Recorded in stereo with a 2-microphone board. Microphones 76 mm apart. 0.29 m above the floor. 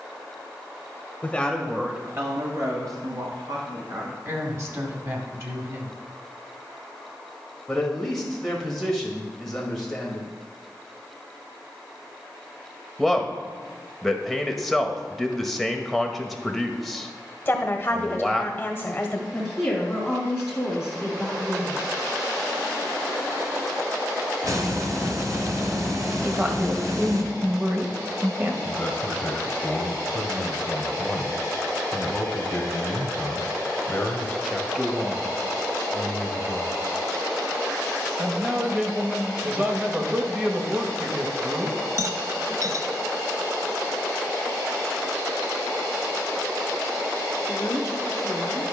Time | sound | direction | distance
1.2 | a woman speaking | 20° left (ahead or behind) | 1.0 m
4.2 | a woman speaking | 40° right (ahead or behind) | 1.7 m
7.7 | a man speaking | 5° left (ahead or behind) | 1.5 m
13.0 | a man speaking | centre (ahead or behind) | 0.9 m
17.4 | a woman speaking | 30° left (ahead or behind) | 1.3 m
19.3 | a woman speaking | 10° left (ahead or behind) | 2 m
24.4 | a hiss | 50° right (ahead or behind) | 1.3 m
26.2 | a woman speaking | 25° right (ahead or behind) | 1.1 m
28.6 | a man speaking | 20° left (ahead or behind) | 1.3 m
34.4 | a man speaking | 10° right (ahead or behind) | 1.2 m
38.2 | a man speaking | 25° right (ahead or behind) | 1.1 m
42.0 | a rattle | 50° right (ahead or behind) | 0.8 m
47.5 | a woman speaking | 40° left (ahead or behind) | 1.7 m